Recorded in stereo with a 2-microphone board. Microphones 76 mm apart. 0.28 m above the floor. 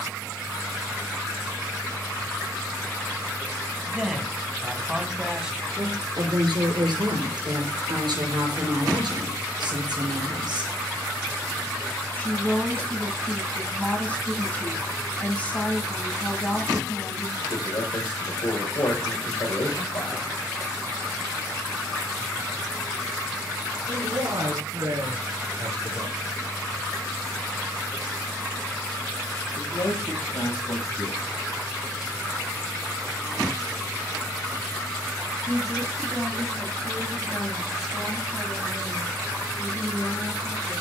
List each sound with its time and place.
3.9 s a man speaking: 5° right (ahead or behind), 2 m
5.8 s a woman speaking: 75° right (ahead or behind), 5.5 m
12.2 s a woman speaking: 20° left (ahead or behind), 2.5 m
17.5 s a man speaking: 75° left (ahead or behind), 8 m
23.9 s a man speaking: 45° right (ahead or behind), 4 m
29.6 s a man speaking: 70° left (ahead or behind), 8 m
35.5 s a woman speaking: 45° left (ahead or behind), 4.5 m